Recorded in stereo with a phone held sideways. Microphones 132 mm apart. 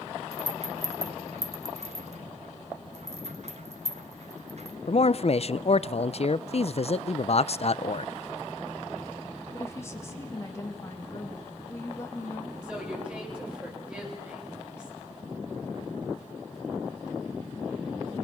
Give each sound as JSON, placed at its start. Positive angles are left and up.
{"t": 0.3, "sound": "a rattle", "side_deg": -55, "distance_m": 1.1}
{"t": 4.9, "sound": "a man speaking", "side_deg": 50, "distance_m": 0.6}
{"t": 9.5, "sound": "a woman speaking", "side_deg": 20, "distance_m": 2.5}
{"t": 12.6, "sound": "a woman speaking", "side_deg": -10, "distance_m": 8.0}